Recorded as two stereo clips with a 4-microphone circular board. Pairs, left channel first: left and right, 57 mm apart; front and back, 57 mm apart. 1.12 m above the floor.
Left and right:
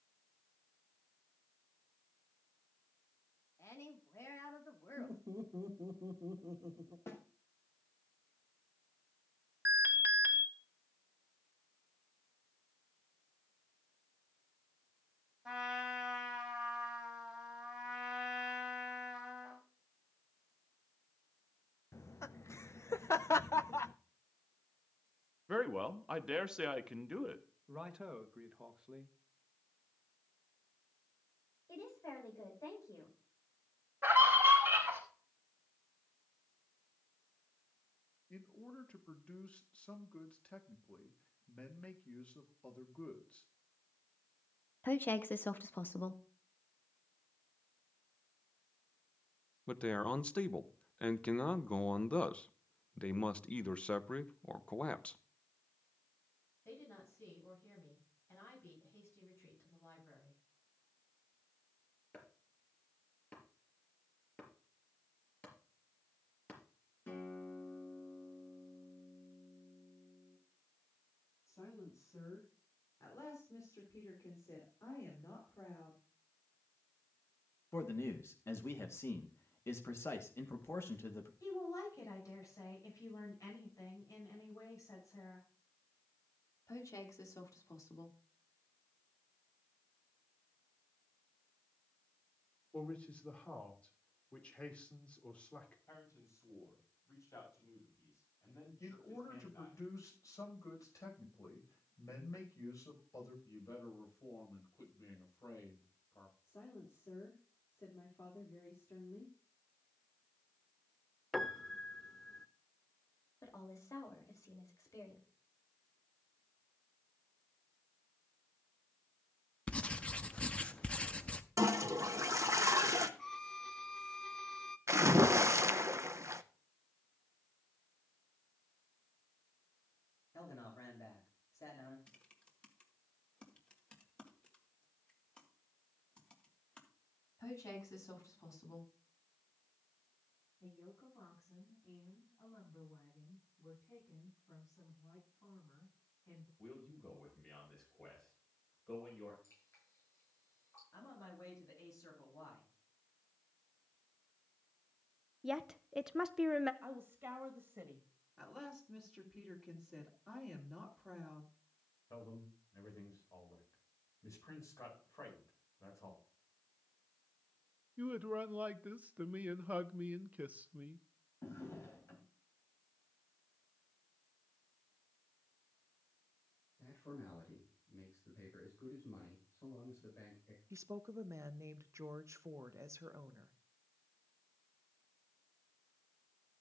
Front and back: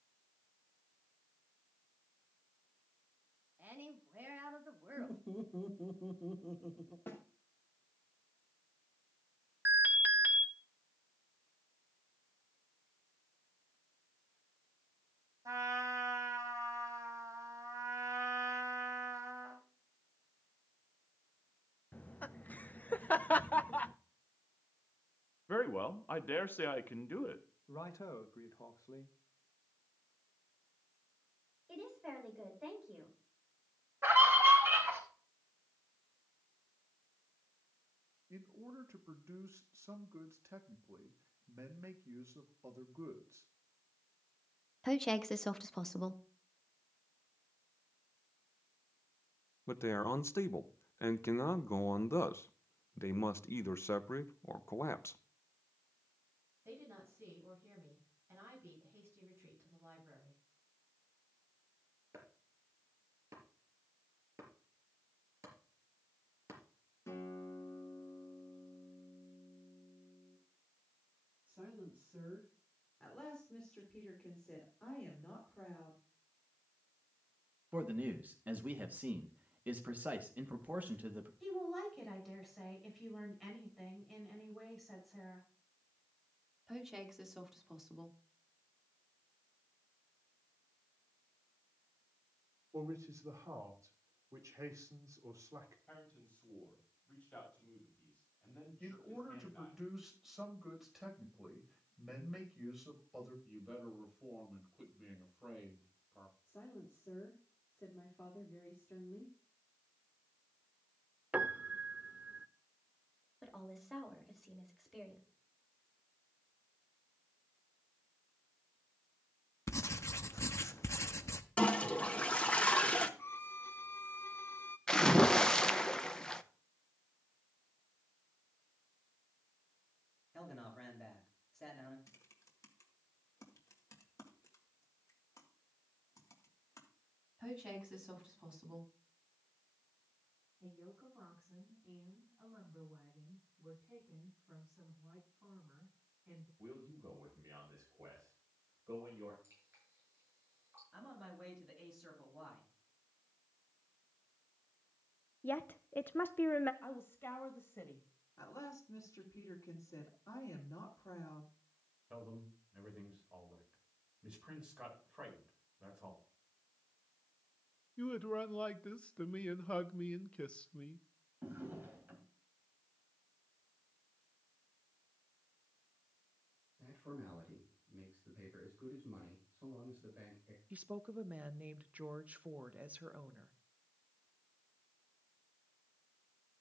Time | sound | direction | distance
3.6 | a woman speaking | 125° left | 1.9 m
5.0 | laughter | 85° right | 1.9 m
7.1 | a snare drum | 55° left | 2.5 m
9.7 | an alarm | 130° right | 1.6 m
15.4 | a trumpet | 170° right | 3.5 m
21.9 | laughter | 60° left | 0.5 m
25.5 | a man speaking | 20° right | 0.8 m
27.7 | a man speaking | 15° right | 1.2 m
31.7 | a woman speaking | 105° left | 5.5 m
34.0 | a scream | 135° right | 2.5 m
38.3 | a man speaking | 155° left | 1.2 m
44.8 | a woman speaking | 75° left | 0.8 m
49.7 | a man speaking | 25° left | 0.6 m
56.6 | a woman speaking | 130° left | 8.5 m
62.1 | chopping | 155° left | 4 m
67.1 | a guitar | 40° left | 3 m
71.5 | a woman speaking | 115° left | 7 m
73.0 | a woman speaking | 80° left | 3 m
77.7 | a man speaking | 120° left | 1.2 m
81.4 | a woman speaking | 90° left | 6.5 m
86.7 | a woman speaking | 95° left | 2.5 m
92.7 | a man speaking | 155° left | 2.5 m
95.9 | a man speaking | 65° left | 6 m
98.8 | a man speaking | 95° left | 5.5 m
103.5 | a man speaking | 100° left | 5 m
106.5 | a woman speaking | 65° left | 2.5 m
111.3 | a piano | 175° left | 0.8 m
113.4 | a woman speaking | 90° left | 3 m
119.7 | writing | 25° left | 0.7 m
121.6 | a toilet flushing | 70° right | 0.9 m
123.2 | a violin | 10° left | 0.5 m
124.9 | a splash | 75° right | 0.6 m
130.3 | a man speaking | 85° left | 3.5 m
132.1 | typing on a keyboard | 20° left | 1.7 m
137.4 | a woman speaking | 110° left | 8 m
140.6 | a woman speaking | 115° left | 8.5 m
146.6 | a man speaking | 155° left | 5 m
149.4 | dripping | 130° left | 7.5 m
150.9 | a man speaking | 105° left | 8.5 m
155.4 | a woman speaking | 15° right | 0.5 m
156.8 | a woman speaking | 40° right | 1.8 m
158.4 | a woman speaking | 15° left | 2 m
162.1 | a man speaking | 110° left | 6 m
168.0 | a man speaking | 50° right | 0.5 m
171.4 | a drawer | 125° left | 3.5 m
176.8 | a man speaking | 125° left | 5 m
180.7 | a woman speaking | 115° right | 0.8 m